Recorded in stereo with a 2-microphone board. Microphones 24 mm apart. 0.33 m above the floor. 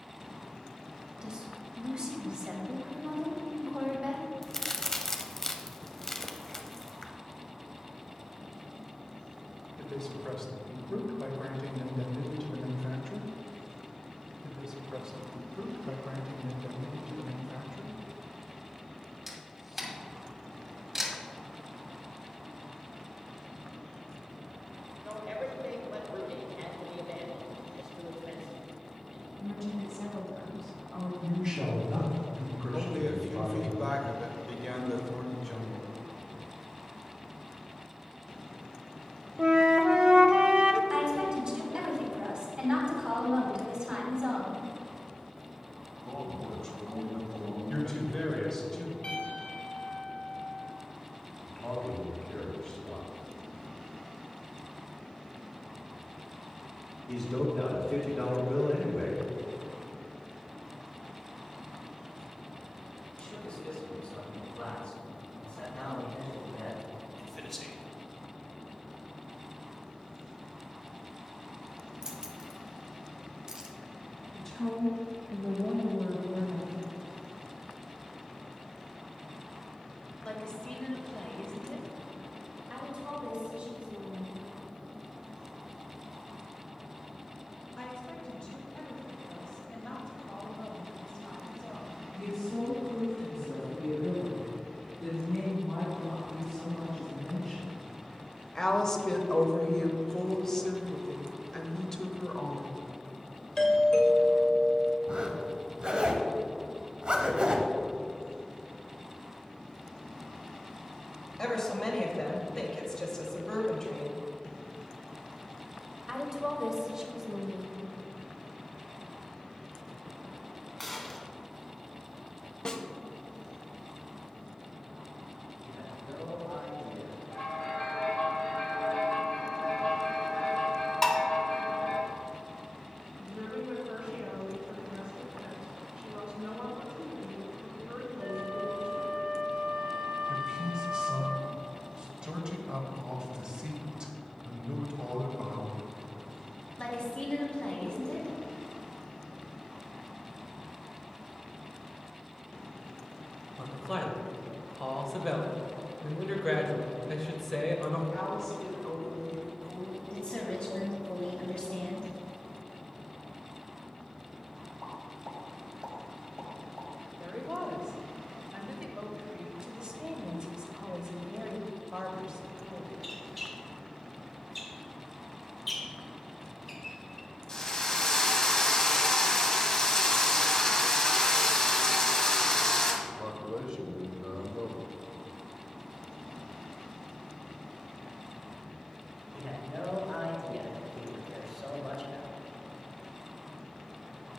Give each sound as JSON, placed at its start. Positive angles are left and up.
{"t": 1.2, "sound": "a woman speaking", "side_deg": -45, "distance_m": 1.8}
{"t": 4.4, "sound": "a crack", "side_deg": 20, "distance_m": 0.7}
{"t": 9.8, "sound": "a man speaking", "side_deg": 20, "distance_m": 1.3}
{"t": 14.4, "sound": "a man speaking", "side_deg": -30, "distance_m": 1.1}
{"t": 19.3, "sound": "a camera shutter", "side_deg": -15, "distance_m": 1.6}
{"t": 25.1, "sound": "a man speaking", "side_deg": -25, "distance_m": 1.0}
{"t": 29.4, "sound": "a woman speaking", "side_deg": 5, "distance_m": 3.0}
{"t": 31.2, "sound": "a man speaking", "side_deg": -30, "distance_m": 2.5}
{"t": 32.7, "sound": "a man speaking", "side_deg": 5, "distance_m": 0.9}
{"t": 39.4, "sound": "a flute", "side_deg": -40, "distance_m": 0.6}
{"t": 40.9, "sound": "a woman speaking", "side_deg": -50, "distance_m": 2.5}
{"t": 46.0, "sound": "a man speaking", "side_deg": 30, "distance_m": 1.7}
{"t": 47.7, "sound": "a man speaking", "side_deg": 25, "distance_m": 1.1}
{"t": 49.0, "sound": "a piano", "side_deg": 60, "distance_m": 2.0}
{"t": 51.5, "sound": "a man speaking", "side_deg": 35, "distance_m": 2.0}
{"t": 57.1, "sound": "a man speaking", "side_deg": 20, "distance_m": 1.7}
{"t": 63.1, "sound": "a man speaking", "side_deg": 60, "distance_m": 2.5}
{"t": 67.2, "sound": "a man speaking", "side_deg": 15, "distance_m": 1.3}
{"t": 72.0, "sound": "keys jangling", "side_deg": -30, "distance_m": 1.1}
{"t": 74.3, "sound": "a woman speaking", "side_deg": 25, "distance_m": 1.5}
{"t": 80.2, "sound": "a woman speaking", "side_deg": 45, "distance_m": 1.4}
{"t": 82.7, "sound": "a woman speaking", "side_deg": -60, "distance_m": 2.5}
{"t": 87.8, "sound": "a woman speaking", "side_deg": 50, "distance_m": 1.2}
{"t": 92.2, "sound": "a woman speaking", "side_deg": 0, "distance_m": 3.0}
{"t": 98.5, "sound": "a woman speaking", "side_deg": 25, "distance_m": 1.0}
{"t": 103.6, "sound": "a doorbell", "side_deg": 30, "distance_m": 1.9}
{"t": 105.1, "sound": "a zipper", "side_deg": -45, "distance_m": 0.9}
{"t": 111.4, "sound": "a woman speaking", "side_deg": 25, "distance_m": 1.7}
{"t": 116.1, "sound": "a woman speaking", "side_deg": -25, "distance_m": 1.3}
{"t": 120.8, "sound": "a gunshot", "side_deg": 10, "distance_m": 0.9}
{"t": 122.7, "sound": "a snare drum", "side_deg": 40, "distance_m": 0.7}
{"t": 125.6, "sound": "a man speaking", "side_deg": -45, "distance_m": 3.0}
{"t": 127.3, "sound": "a bell", "side_deg": 55, "distance_m": 2.5}
{"t": 131.0, "sound": "dishes clattering", "side_deg": 20, "distance_m": 0.9}
{"t": 133.2, "sound": "a woman speaking", "side_deg": -70, "distance_m": 2.5}
{"t": 138.2, "sound": "a flute", "side_deg": -80, "distance_m": 2.0}
{"t": 140.3, "sound": "a man speaking", "side_deg": -40, "distance_m": 1.5}
{"t": 146.8, "sound": "a woman speaking", "side_deg": 65, "distance_m": 2.5}
{"t": 153.6, "sound": "a man speaking", "side_deg": 5, "distance_m": 1.1}
{"t": 158.1, "sound": "a woman speaking", "side_deg": 15, "distance_m": 1.6}
{"t": 160.1, "sound": "a woman speaking", "side_deg": 55, "distance_m": 2.0}
{"t": 164.8, "sound": "a pop", "side_deg": -45, "distance_m": 1.7}
{"t": 167.2, "sound": "a woman speaking", "side_deg": -35, "distance_m": 1.0}
{"t": 169.6, "sound": "a woman speaking", "side_deg": -45, "distance_m": 1.2}
{"t": 173.0, "sound": "a squeak", "side_deg": 0, "distance_m": 1.7}
{"t": 177.5, "sound": "a drill", "side_deg": 35, "distance_m": 1.5}
{"t": 183.0, "sound": "a man speaking", "side_deg": -35, "distance_m": 1.0}
{"t": 189.3, "sound": "a man speaking", "side_deg": -15, "distance_m": 1.5}